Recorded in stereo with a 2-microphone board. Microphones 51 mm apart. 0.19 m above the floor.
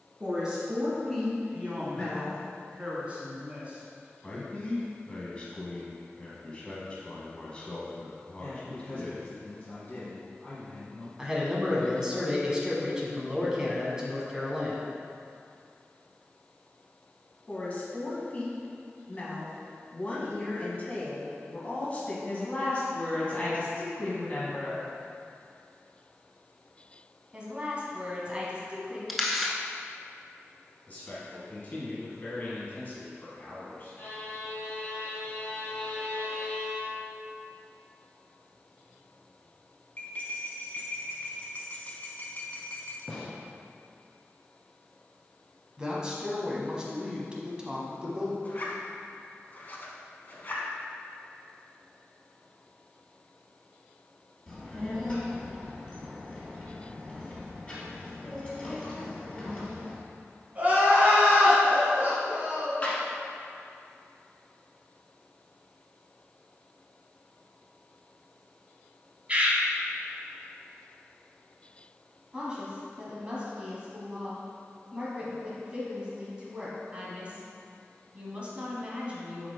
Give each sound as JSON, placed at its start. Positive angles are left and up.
{"t": 0.2, "sound": "a woman speaking", "side_deg": -20, "distance_m": 1.3}
{"t": 1.5, "sound": "a man speaking", "side_deg": -30, "distance_m": 1.7}
{"t": 4.2, "sound": "a man speaking", "side_deg": 20, "distance_m": 1.3}
{"t": 8.4, "sound": "a man speaking", "side_deg": 25, "distance_m": 1.4}
{"t": 11.2, "sound": "a man speaking", "side_deg": -15, "distance_m": 1.1}
{"t": 17.5, "sound": "a woman speaking", "side_deg": 30, "distance_m": 1.3}
{"t": 22.3, "sound": "a woman speaking", "side_deg": 25, "distance_m": 1.5}
{"t": 27.3, "sound": "a woman speaking", "side_deg": -25, "distance_m": 1.2}
{"t": 29.1, "sound": "a camera shutter", "side_deg": 0, "distance_m": 0.7}
{"t": 30.9, "sound": "a man speaking", "side_deg": 35, "distance_m": 1.3}
{"t": 34.0, "sound": "a violin", "side_deg": 45, "distance_m": 1.8}
{"t": 40.0, "sound": "cutlery clinking", "side_deg": 35, "distance_m": 1.0}
{"t": 43.1, "sound": "a gunshot", "side_deg": 5, "distance_m": 1.5}
{"t": 45.8, "sound": "a woman speaking", "side_deg": -15, "distance_m": 1.0}
{"t": 48.5, "sound": "a zipper", "side_deg": 35, "distance_m": 0.9}
{"t": 54.5, "sound": "a child speaking", "side_deg": 20, "distance_m": 2.0}
{"t": 60.5, "sound": "crying", "side_deg": -35, "distance_m": 1.4}
{"t": 62.8, "sound": "a clap", "side_deg": 30, "distance_m": 1.2}
{"t": 69.3, "sound": "a bird", "side_deg": -30, "distance_m": 0.9}
{"t": 72.3, "sound": "a woman speaking", "side_deg": -20, "distance_m": 1.3}
{"t": 76.9, "sound": "a woman speaking", "side_deg": -25, "distance_m": 1.3}